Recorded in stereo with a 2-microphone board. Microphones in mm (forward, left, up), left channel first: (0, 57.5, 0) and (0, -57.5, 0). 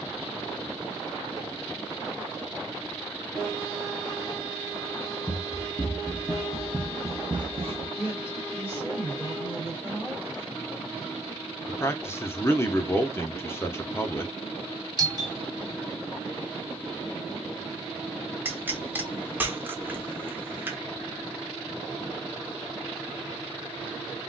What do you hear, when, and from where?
5.3 s running footsteps: 35° left (ahead or behind), 1.2 m; by 7.9 s 60° right (ahead or behind), 0.9 m
8.0 s a woman speaking: 15° right (ahead or behind), 1.9 m
11.7 s a man speaking: 25° left (ahead or behind), 0.7 m
15.0 s a doorbell: 35° right (ahead or behind), 3 m
18.4 s a pop: 15° right (ahead or behind), 0.9 m